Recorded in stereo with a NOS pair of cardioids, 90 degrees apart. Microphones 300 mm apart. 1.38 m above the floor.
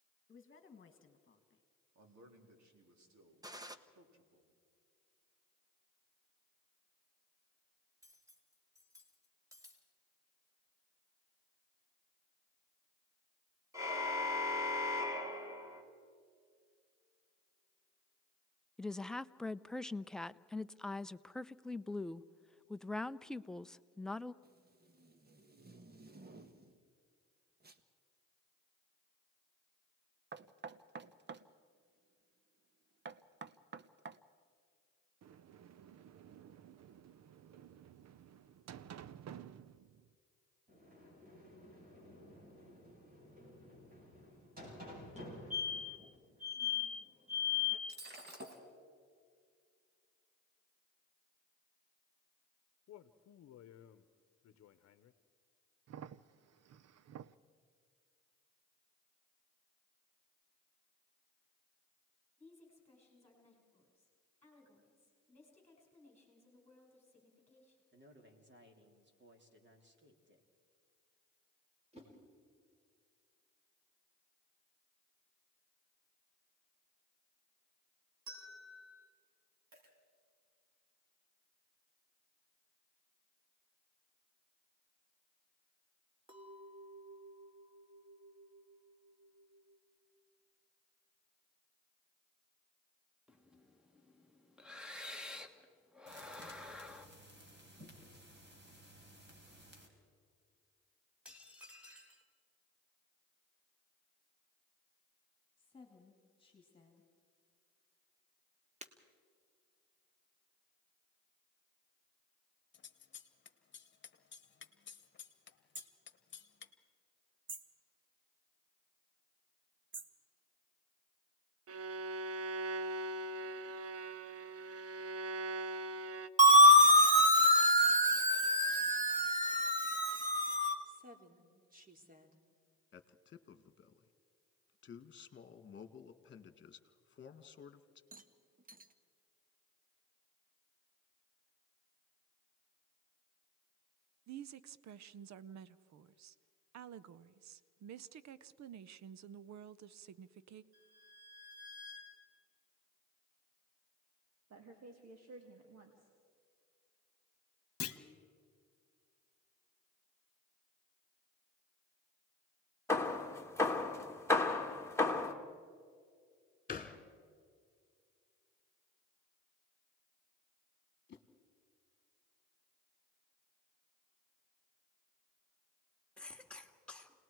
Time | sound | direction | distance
0.3 | a woman speaking | 25° left | 2 m
1.9 | a man speaking | 65° right | 3.5 m
3.4 | a gunshot | 10° right | 1.0 m
8.0 | cutlery clinking | 10° right | 3.5 m
13.7 | a car horn | 10° right | 3.5 m
18.8 | a woman speaking | straight ahead | 0.6 m
24.4 | tape being pulled | 30° right | 1.3 m
30.3 | knocking | 40° right | 0.7 m
35.2 | a sliding door | 60° right | 0.6 m
40.7 | a sliding door | 30° right | 9 m
45.2 | a fire alarm | 25° right | 3.5 m
47.9 | breaking glass | 35° right | 3.5 m
52.9 | a man speaking | 60° left | 0.9 m
55.9 | a crack | 60° right | 0.6 m
62.4 | a woman speaking | 5° left | 5.5 m
67.9 | a man speaking | 35° right | 3 m
71.9 | a whoosh | 20° right | 5.5 m
78.3 | a bell | 65° right | 6 m
79.7 | a dropped coin | 65° right | 5.5 m
86.3 | a clink | 20° right | 2.5 m
93.3 | breathing | 5° right | 1.6 m
96.1 | a thud | 35° right | 4.5 m
101.2 | dishes clattering | 5° right | 3 m
105.6 | a woman speaking | 15° left | 3 m
108.8 | breaking glass | 25° right | 1.7 m
112.7 | scissors | 40° left | 1.4 m
115.8 | hammering | 40° right | 1.2 m
121.7 | a violin | 50° right | 0.8 m
126.4 | a siren | 25° right | 2.5 m
130.8 | a woman speaking | 30° right | 3 m
132.9 | a man speaking | 40° left | 1.6 m
138.1 | a rattle | 30° right | 1.1 m
144.3 | a woman speaking | 65° right | 0.7 m
150.7 | a violin | 55° right | 8 m
154.5 | a woman speaking | 55° right | 2.0 m
157.8 | a clunk | 45° left | 1.3 m
162.9 | hammering | 10° left | 1.9 m
166.7 | a thud | 30° left | 2 m
171.1 | a whoosh | 40° left | 1.6 m
176.2 | a cough | 5° left | 2.5 m